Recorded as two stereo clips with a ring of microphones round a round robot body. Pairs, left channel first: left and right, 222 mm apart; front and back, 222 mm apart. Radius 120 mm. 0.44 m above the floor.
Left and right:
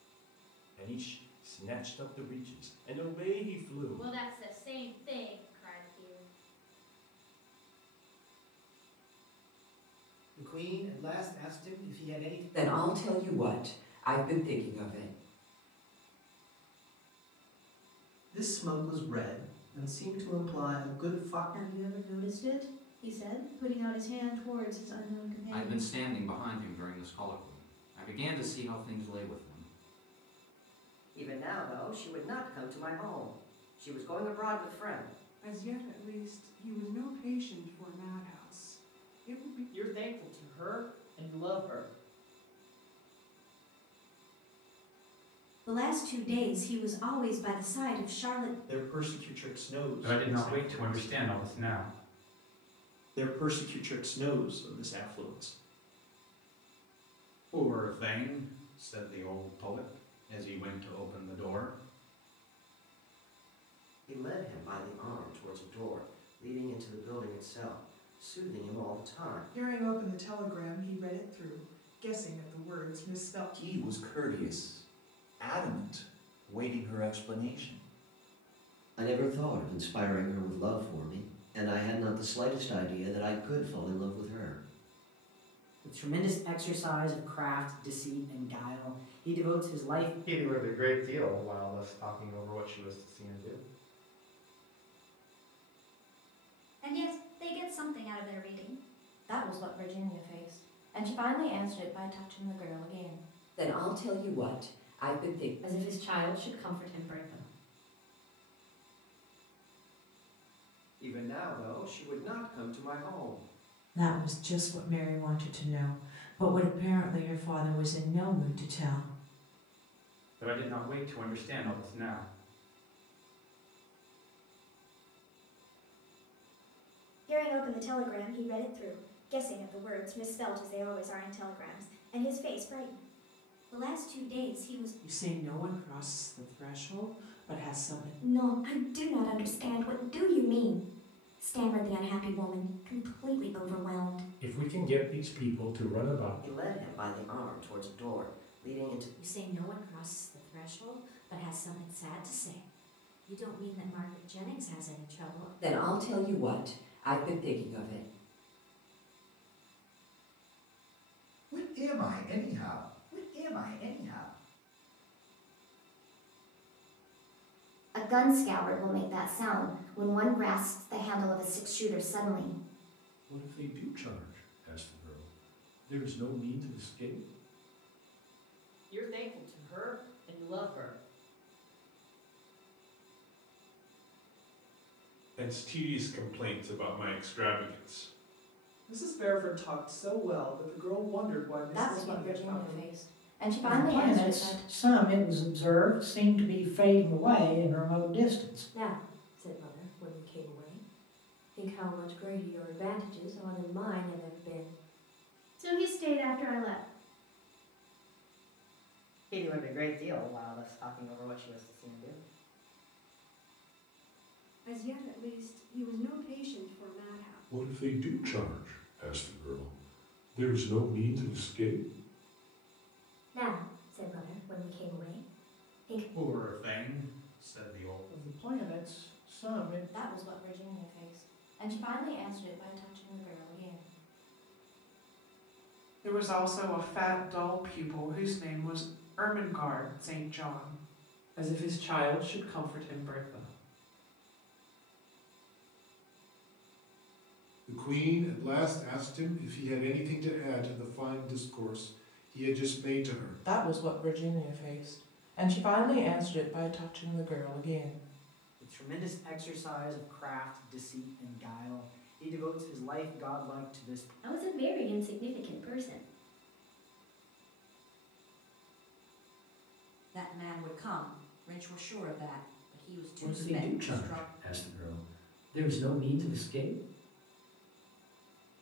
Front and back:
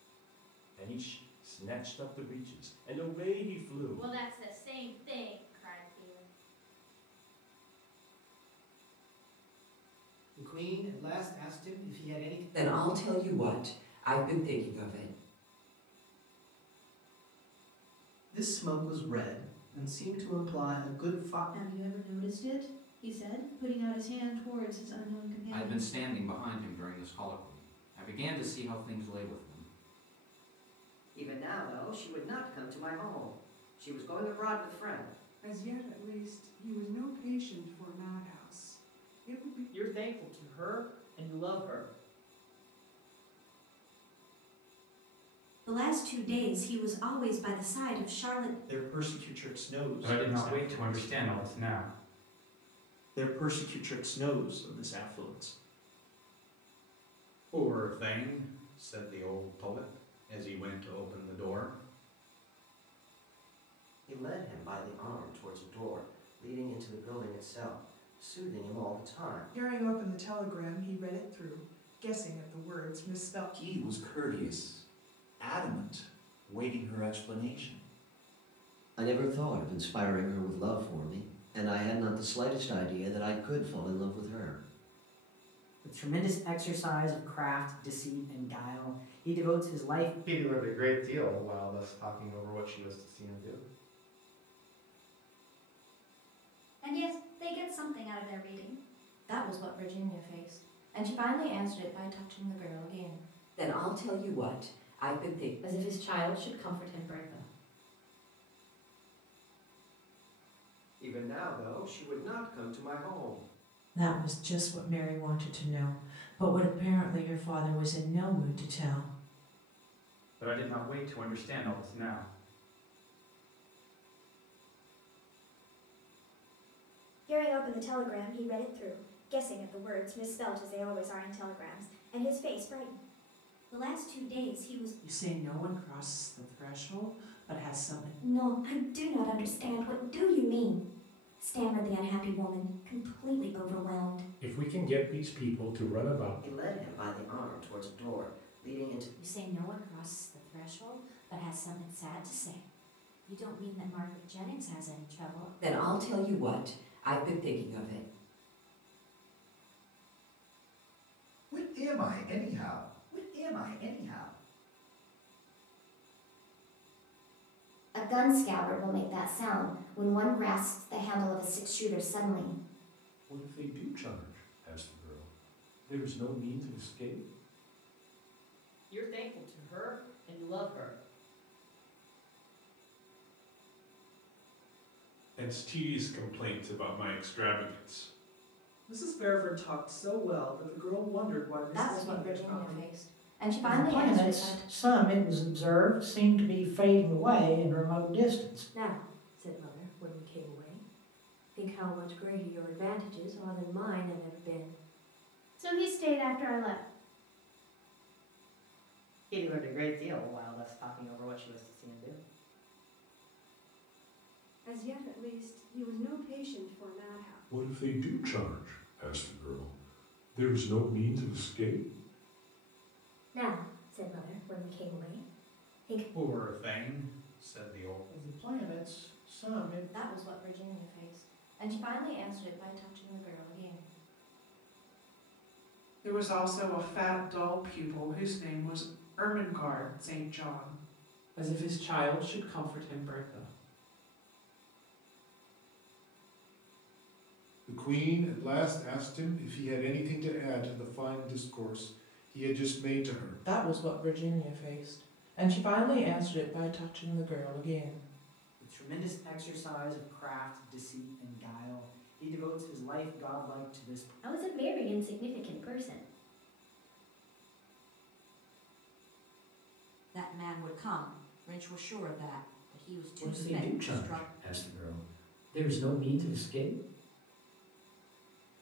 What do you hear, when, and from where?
0.8 s a man speaking: 60° left, 0.9 m
4.0 s a woman speaking: straight behind, 1.0 m
10.4 s a man speaking: 175° left, 1.7 m
12.5 s a woman speaking: 170° left, 1.5 m
18.3 s a man speaking: 140° right, 1.5 m
21.5 s a woman speaking: 20° left, 0.9 m
25.5 s a man speaking: 50° left, 1.3 m
31.1 s a man speaking: 15° left, 1.1 m
35.4 s a woman speaking: 150° left, 0.7 m
39.7 s a man speaking: 105° right, 1.5 m
45.7 s a woman speaking: 160° left, 1.3 m
48.7 s a man speaking: 160° right, 1.3 m
50.0 s a man speaking: 120° right, 1.9 m
53.2 s a man speaking: 50° right, 0.8 m
57.5 s a man speaking: 90° left, 0.8 m
64.1 s a man speaking: 110° left, 1.1 m
69.5 s a woman speaking: 140° right, 1.0 m
73.5 s a man speaking: 35° left, 0.8 m
79.0 s a man speaking: 125° right, 0.8 m
85.8 s a man speaking: 60° right, 0.8 m
90.3 s a man speaking: 165° left, 1.5 m
96.8 s a woman speaking: 40° right, 1.1 m
99.3 s a woman speaking: 170° right, 0.8 m
103.6 s a woman speaking: 35° left, 0.9 m
105.6 s a woman speaking: 45° right, 1.5 m
111.0 s a man speaking: 90° left, 0.8 m
114.0 s a woman speaking: 50° left, 1.2 m
120.4 s a man speaking: 65° right, 1.1 m
127.3 s a woman speaking: 60° left, 0.8 m
133.7 s a woman speaking: 50° right, 1.3 m
135.0 s a woman speaking: 145° left, 1.2 m
138.2 s a woman speaking: 15° right, 1.3 m
144.4 s a man speaking: 55° left, 0.9 m
146.4 s a man speaking: 15° left, 0.9 m
149.2 s a woman speaking: 65° left, 1.0 m
155.6 s a woman speaking: 155° left, 1.5 m
161.5 s a man speaking: 110° right, 1.8 m
163.1 s a man speaking: 130° left, 1.1 m
167.9 s a woman speaking: 35° right, 0.8 m
173.3 s a man speaking: 105° right, 1.5 m
178.9 s a man speaking: 40° right, 0.9 m
185.4 s a man speaking: 25° right, 0.9 m
188.9 s a woman speaking: 30° right, 1.5 m
191.7 s a woman speaking: 95° left, 1.1 m
193.6 s a man speaking: 90° left, 0.8 m
198.7 s a woman speaking: 135° left, 0.7 m
205.6 s a woman speaking: 130° right, 1.5 m
209.3 s a man speaking: 165° left, 0.8 m
214.7 s a woman speaking: 60° left, 0.8 m
217.5 s a man speaking: 60° right, 1.3 m
223.3 s a woman speaking: 145° right, 1.7 m
226.1 s a man speaking: 125° right, 1.8 m
228.1 s a man speaking: 165° left, 1.2 m
229.9 s a woman speaking: 120° left, 0.9 m
236.0 s a woman speaking: 10° left, 0.9 m
241.4 s a woman speaking: 175° left, 1.3 m
247.7 s a man speaking: 80° right, 1.2 m
253.4 s a woman speaking: 50° left, 1.0 m
258.6 s a man speaking: 10° left, 0.8 m
264.2 s a woman speaking: 75° right, 0.9 m
270.1 s a woman speaking: 140° right, 0.8 m
273.2 s a man speaking: 105° right, 1.8 m